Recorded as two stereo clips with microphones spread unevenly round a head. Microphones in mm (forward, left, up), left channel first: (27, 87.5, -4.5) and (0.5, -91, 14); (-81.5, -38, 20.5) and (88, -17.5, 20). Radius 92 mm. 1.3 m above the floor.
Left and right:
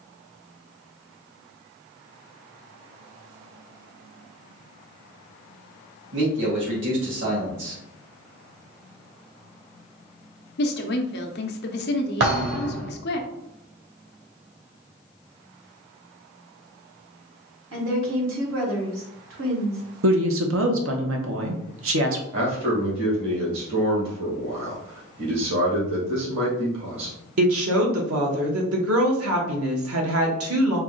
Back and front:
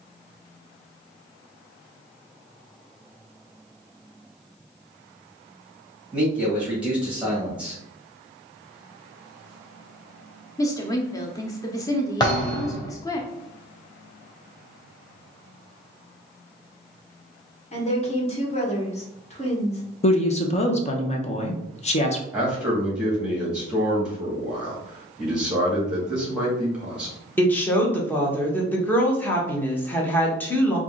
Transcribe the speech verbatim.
Meekya was reduced to silence. Mister Wingfield thinks the vicinity of Causeway Square. And there came two brothers, twins. Who do you suppose, Bunny, my boy? She asked. After McGivney had stormed for a while, he decided that this might be possible. It showed the father that the girl's happiness had had too long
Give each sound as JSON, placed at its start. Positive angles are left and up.
{"t": 6.1, "sound": "a man speaking", "azimuth_deg": -75, "distance_m": 2.0}
{"t": 10.6, "sound": "a woman speaking", "azimuth_deg": 115, "distance_m": 0.7}
{"t": 12.2, "sound": "a thud", "azimuth_deg": -110, "distance_m": 2.5}
{"t": 17.7, "sound": "a woman speaking", "azimuth_deg": -120, "distance_m": 1.7}
{"t": 20.0, "sound": "a woman speaking", "azimuth_deg": -120, "distance_m": 0.9}
{"t": 22.3, "sound": "a man speaking", "azimuth_deg": -80, "distance_m": 2.5}
{"t": 27.4, "sound": "a woman speaking", "azimuth_deg": -95, "distance_m": 1.3}